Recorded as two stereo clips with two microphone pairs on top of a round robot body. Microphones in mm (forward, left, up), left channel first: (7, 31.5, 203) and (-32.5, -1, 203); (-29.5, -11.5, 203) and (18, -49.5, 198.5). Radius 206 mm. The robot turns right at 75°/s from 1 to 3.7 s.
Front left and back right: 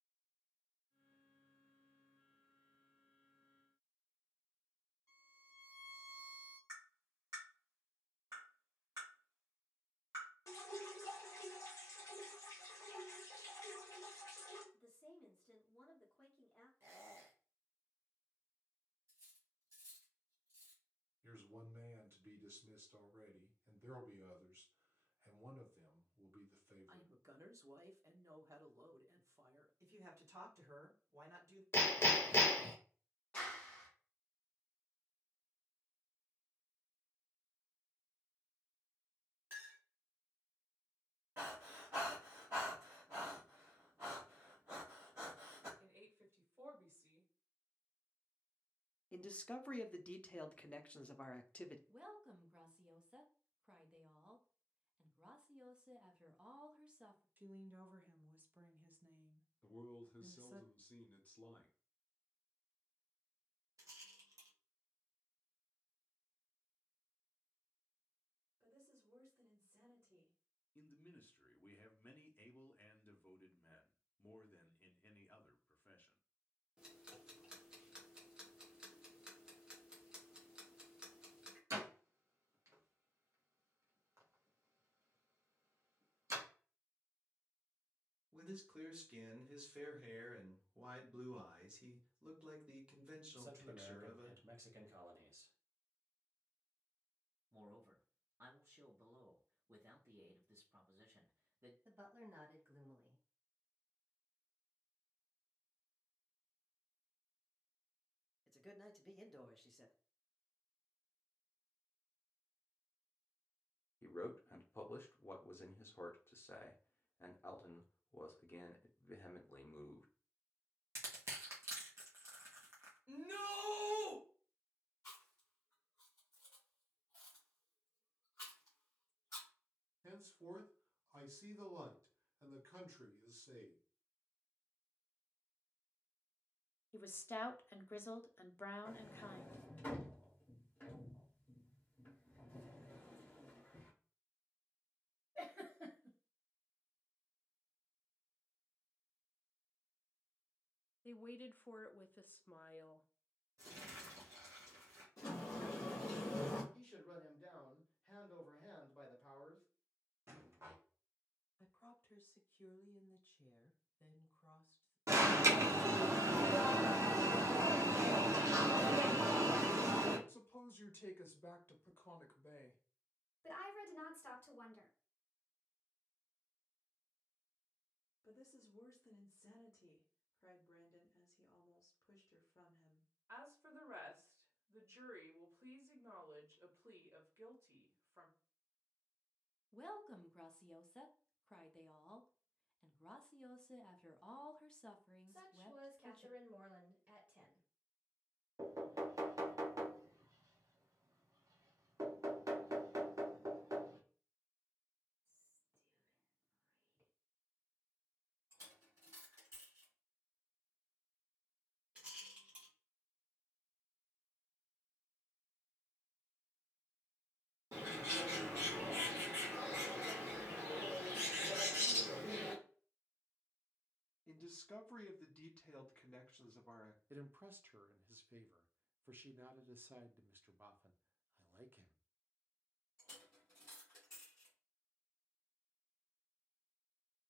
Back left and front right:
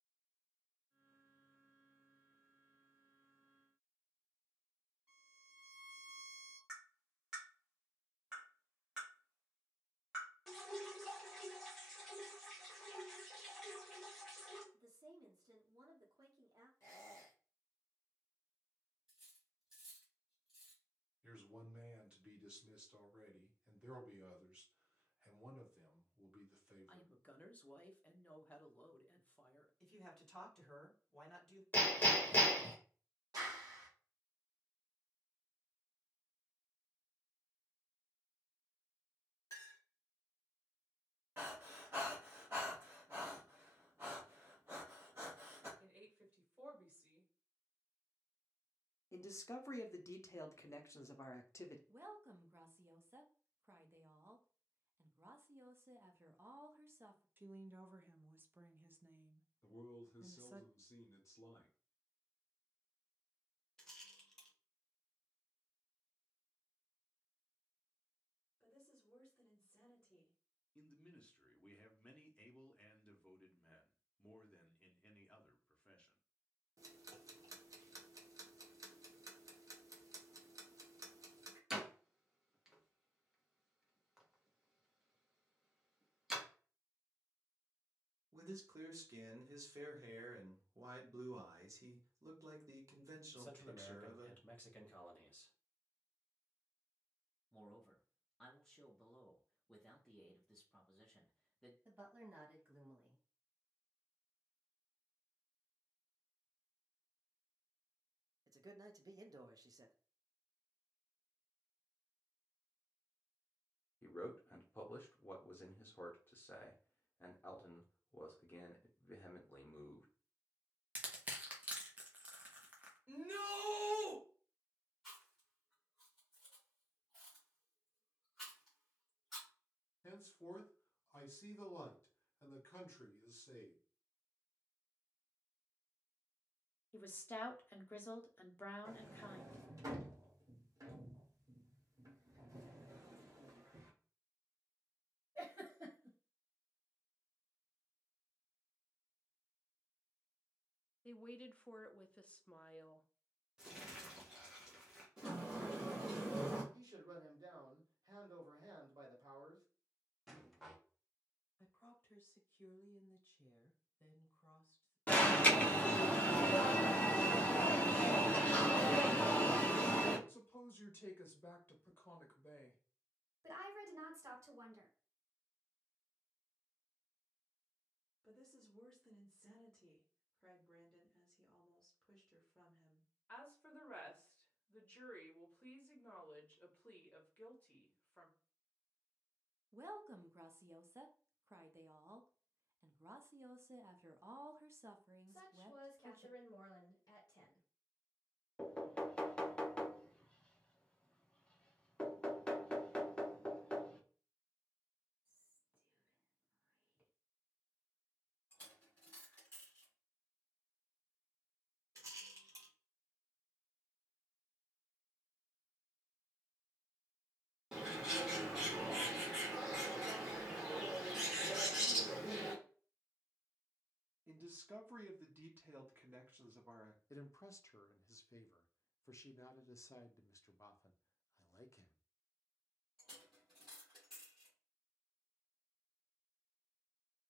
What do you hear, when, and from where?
5.1 s a violin: 35° left, 0.8 m
6.7 s tapping: 120° right, 0.6 m
10.5 s dripping: 55° left, 0.6 m
14.7 s a woman speaking: 30° right, 0.7 m
16.8 s a squeak: 175° left, 0.9 m
19.1 s cutlery clinking: 120° right, 1.3 m
21.2 s a man speaking: 110° right, 1.4 m
26.9 s a woman speaking: 150° right, 0.7 m
29.8 s a man speaking: 135° right, 1.3 m
31.7 s hammering: 80° left, 0.7 m
33.3 s a clap: 25° right, 0.6 m
39.5 s a clink: 170° left, 0.8 m
41.4 s breathing: 95° right, 0.7 m
45.8 s a woman speaking: 100° right, 1.4 m
49.1 s a man speaking: 105° left, 0.5 m
51.9 s a woman speaking: 75° right, 0.8 m
57.4 s a woman speaking: 90° right, 0.6 m
59.6 s a man speaking: 100° left, 0.5 m
63.8 s a rattle: 135° right, 0.7 m
68.6 s a woman speaking: 155° right, 1.1 m
70.8 s a man speaking: 70° left, 0.7 m
76.8 s ticking: 70° right, 0.6 m
81.7 s a door slam: 120° right, 0.7 m
88.3 s a man speaking: 70° right, 0.8 m
93.3 s a man speaking: 155° right, 1.3 m
97.5 s a man speaking: 135° right, 0.8 m
101.8 s a woman speaking: 95° right, 1.6 m
108.5 s a man speaking: 50° right, 0.5 m
114.0 s a man speaking: 85° left, 0.5 m
121.0 s crushing: 105° right, 0.5 m
123.1 s a shout: 95° right, 1.3 m
125.0 s chewing: 55° left, 0.6 m
130.0 s a man speaking: 165° right, 1.1 m
136.9 s a woman speaking: 85° left, 0.5 m
138.8 s a sliding door: 15° right, 0.9 m
145.3 s a giggle: 90° right, 1.1 m
151.1 s a woman speaking: 75° left, 0.5 m
153.6 s crumpling: 115° right, 0.5 m
155.2 s a sliding door: 40° left, 0.6 m
156.7 s a man speaking: 35° right, 0.9 m
160.3 s a rattle: 125° right, 1.0 m
161.6 s a woman speaking: 90° left, 0.8 m
165.1 s an alarm: 155° right, 0.7 m
170.3 s a woman speaking: 85° left, 0.8 m
173.4 s a woman speaking: 10° right, 1.2 m
178.2 s a woman speaking: 60° left, 0.5 m
183.3 s a woman speaking: 155° right, 1.1 m
189.7 s a woman speaking: 30° right, 0.7 m
195.3 s a woman speaking: 165° left, 0.6 m
198.6 s knocking: 140° right, 0.6 m
205.2 s whispering: 100° right, 1.6 m
208.5 s a dropped coin: 160° right, 1.4 m
211.9 s a rattle: 75° right, 0.9 m
217.7 s a bird: 120° right, 1.1 m
224.3 s a man speaking: 15° right, 0.8 m
227.1 s a man speaking: 175° left, 0.5 m
233.0 s a dropped coin: 65° left, 0.6 m